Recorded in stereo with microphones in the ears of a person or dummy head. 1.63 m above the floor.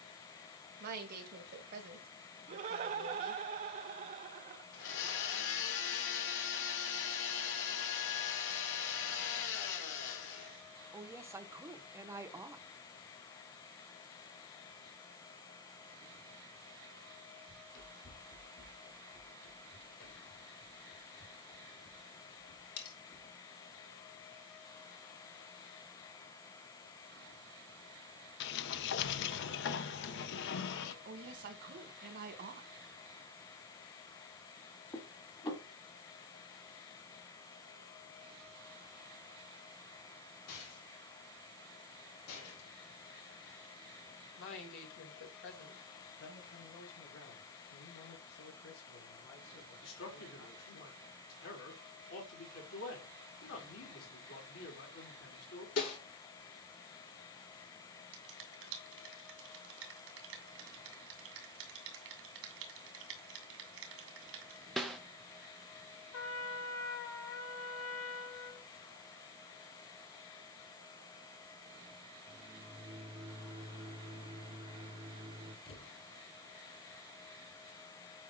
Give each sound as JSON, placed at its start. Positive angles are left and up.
{"t": 0.8, "sound": "a woman speaking", "side_deg": -50, "distance_m": 1.5}
{"t": 2.5, "sound": "laughter", "side_deg": -30, "distance_m": 0.6}
{"t": 4.7, "sound": "a blender", "side_deg": 65, "distance_m": 1.9}
{"t": 10.9, "sound": "a woman speaking", "side_deg": -20, "distance_m": 0.8}
{"t": 17.5, "sound": "running footsteps", "side_deg": 55, "distance_m": 5.0}
{"t": 22.8, "sound": "cutlery clinking", "side_deg": 55, "distance_m": 1.1}
{"t": 28.4, "sound": "a sliding door", "side_deg": 60, "distance_m": 0.7}
{"t": 31.1, "sound": "a woman speaking", "side_deg": -60, "distance_m": 1.4}
{"t": 34.9, "sound": "dishes clattering", "side_deg": 20, "distance_m": 1.6}
{"t": 40.5, "sound": "a rattle", "side_deg": 80, "distance_m": 4.5}
{"t": 44.4, "sound": "a woman speaking", "side_deg": 70, "distance_m": 2.0}
{"t": 46.2, "sound": "a man speaking", "side_deg": 85, "distance_m": 4.5}
{"t": 49.8, "sound": "a man speaking", "side_deg": 85, "distance_m": 4.5}
{"t": 55.8, "sound": "a snare drum", "side_deg": 85, "distance_m": 4.5}
{"t": 58.1, "sound": "a finger snap", "side_deg": -75, "distance_m": 2.0}
{"t": 64.8, "sound": "a snare drum", "side_deg": 0, "distance_m": 0.6}
{"t": 66.1, "sound": "a trumpet", "side_deg": 70, "distance_m": 1.9}
{"t": 72.3, "sound": "a microwave", "side_deg": -20, "distance_m": 0.9}
{"t": 75.7, "sound": "a thud", "side_deg": 25, "distance_m": 1.7}